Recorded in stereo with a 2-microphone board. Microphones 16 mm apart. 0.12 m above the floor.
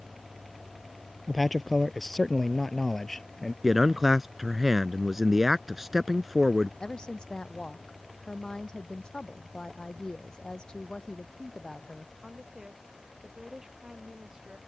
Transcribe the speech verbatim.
A patch of color is certainly not knowledge, and She had unclasped her hand and was in the act of stepping forward. Ever since that walk, her mind had been troubled by ideas as to what he would think about her. On the fifth, the British Prime Minister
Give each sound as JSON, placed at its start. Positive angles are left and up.
{"t": 1.3, "sound": "a man speaking", "side_deg": 5}
{"t": 3.6, "sound": "a man speaking", "side_deg": -10}
{"t": 6.8, "sound": "a woman speaking", "side_deg": 60}
{"t": 12.2, "sound": "a woman speaking", "side_deg": -45}